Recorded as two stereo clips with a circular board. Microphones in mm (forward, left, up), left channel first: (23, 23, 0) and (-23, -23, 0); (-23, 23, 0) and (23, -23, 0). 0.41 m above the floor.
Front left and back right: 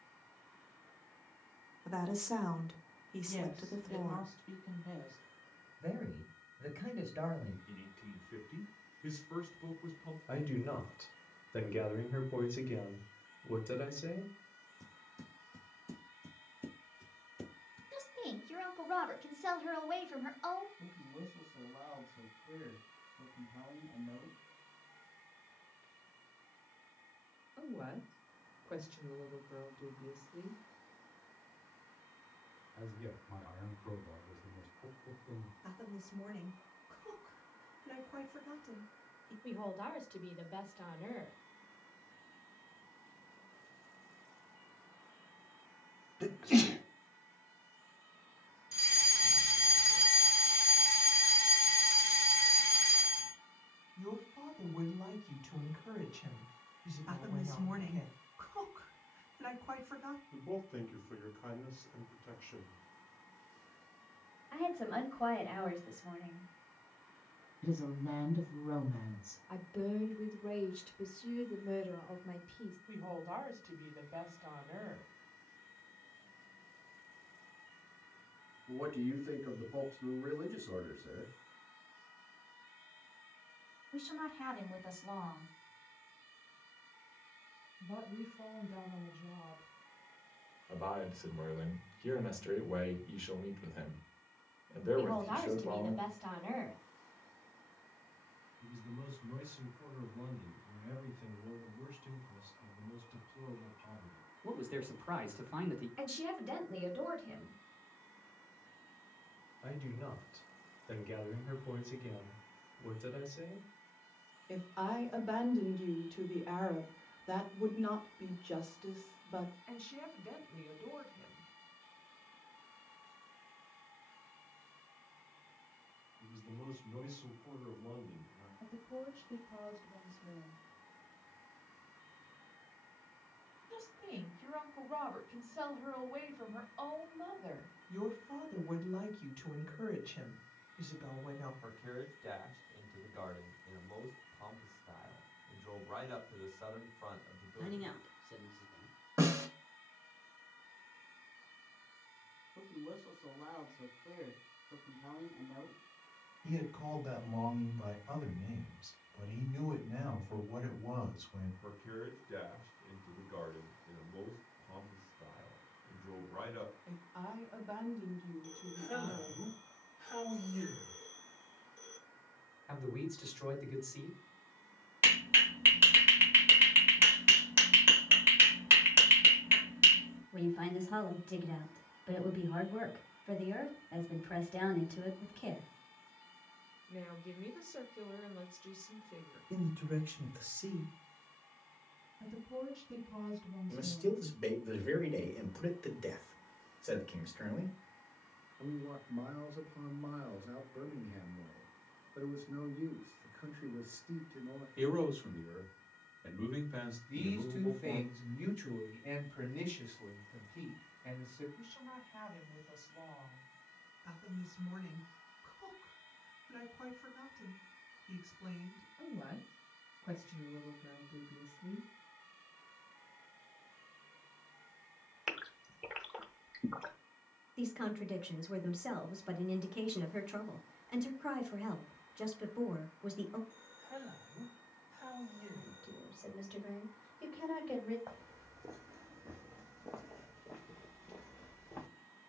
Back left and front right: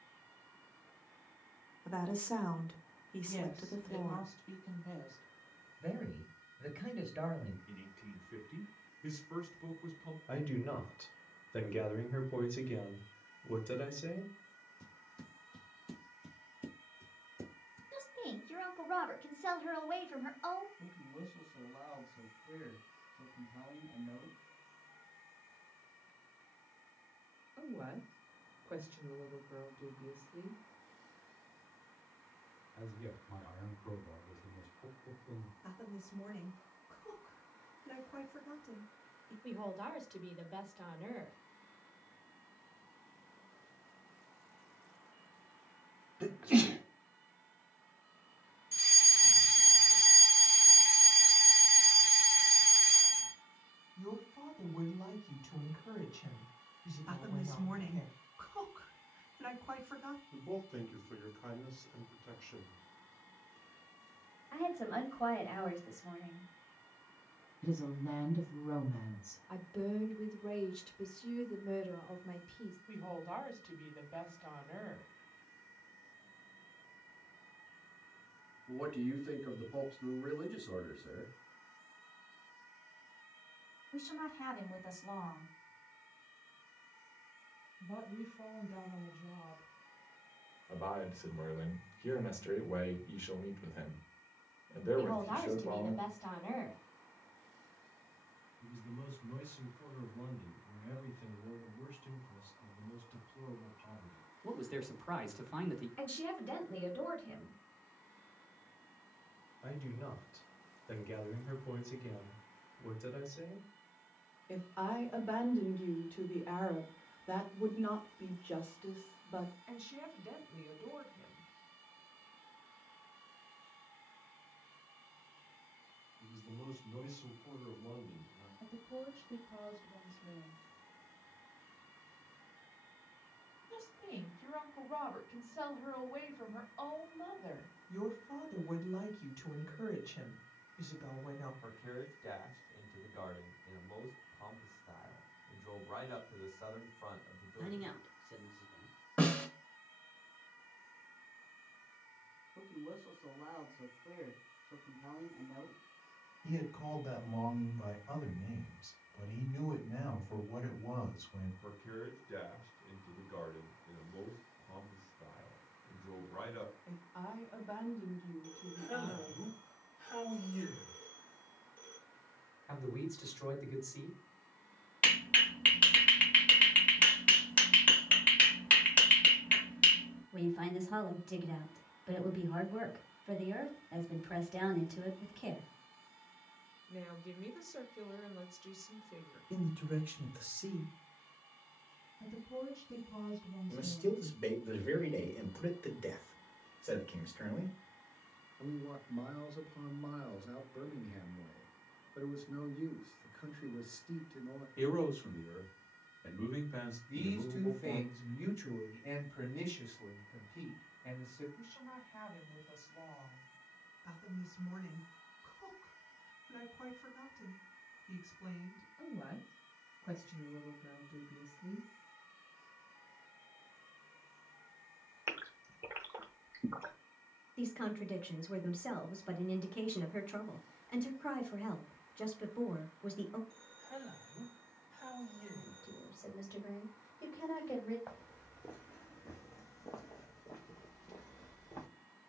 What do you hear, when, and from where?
1.9 s a woman speaking: 155° left, 0.8 m
3.3 s a woman speaking: 100° left, 1.5 m
5.8 s a man speaking: 130° right, 1.8 m
7.7 s a man speaking: 35° left, 1.3 m
10.3 s a man speaking: 85° left, 1.0 m
14.8 s footsteps: 155° right, 1.2 m; by 17.8 s 25° right, 0.7 m
17.9 s a woman speaking: 140° left, 0.9 m
20.8 s a man speaking: 135° right, 1.8 m
27.6 s a woman speaking: 75° right, 0.9 m
32.7 s a man speaking: 140° left, 2 m
35.6 s a woman speaking: 135° left, 1.9 m
39.4 s a woman speaking: 55° left, 0.8 m
46.2 s a sneeze: 65° right, 0.7 m
48.7 s a fire alarm: 165° left, 1.7 m
54.0 s a woman speaking: 135° left, 2 m
57.1 s a woman speaking: 160° right, 1.8 m
60.3 s a man speaking: 70° left, 1.5 m
64.5 s a woman speaking: 110° left, 2.0 m
67.6 s a woman speaking: 100° left, 2 m
69.5 s a woman speaking: 75° left, 0.8 m
72.9 s a woman speaking: 150° right, 1.4 m
78.7 s a man speaking: 135° right, 1.4 m
83.9 s a woman speaking: 125° left, 2 m
87.8 s a woman speaking: 85° left, 1.4 m
90.7 s a man speaking: 125° left, 1.2 m
95.0 s a woman speaking: 140° left, 2 m
98.6 s a man speaking: 175° left, 1.9 m
104.4 s a man speaking: 140° right, 0.8 m
106.0 s a woman speaking: 160° left, 1.5 m
109.6 s a man speaking: 115° left, 2 m
114.5 s a woman speaking: 115° left, 1.1 m
119.7 s a woman speaking: 5° left, 0.9 m
126.2 s a man speaking: 115° left, 1.9 m
128.6 s a woman speaking: 105° left, 1.8 m
133.7 s a woman speaking: 135° left, 2.5 m
137.9 s a woman speaking: 120° left, 1.8 m
141.6 s a man speaking: 135° left, 2.5 m
147.6 s a man speaking: 10° left, 1.3 m
149.2 s a snare drum: 160° right, 0.7 m
152.6 s a man speaking: 75° right, 1.3 m
156.4 s a man speaking: 155° left, 1.7 m
161.6 s a man speaking: 95° left, 2 m
166.9 s a woman speaking: 170° left, 1.2 m
168.4 s a man speaking: 110° left, 0.8 m
172.7 s a man speaking: 135° left, 2 m
175.0 s a clap: 170° right, 1.0 m
180.3 s a woman speaking: 30° left, 1.0 m
186.9 s a woman speaking: 45° left, 0.7 m
189.5 s a man speaking: 105° right, 1.4 m
192.2 s a woman speaking: 140° left, 2.5 m
193.7 s a man speaking: 120° left, 1.5 m
198.6 s a man speaking: 155° right, 0.9 m
204.8 s a man speaking: 160° left, 1.1 m
207.1 s a man speaking: 105° left, 2 m
211.6 s a woman speaking: 155° left, 1.9 m
214.0 s a woman speaking: 140° left, 2.5 m
219.0 s a woman speaking: 90° left, 1.4 m
225.3 s a gasp: 55° right, 0.7 m
227.6 s a woman speaking: 170° left, 1.0 m
233.5 s a man speaking: 150° right, 1.5 m
235.5 s a woman speaking: 115° left, 2 m
238.1 s footsteps: 150° right, 1.3 m; by 241.9 s 105° left, 1.8 m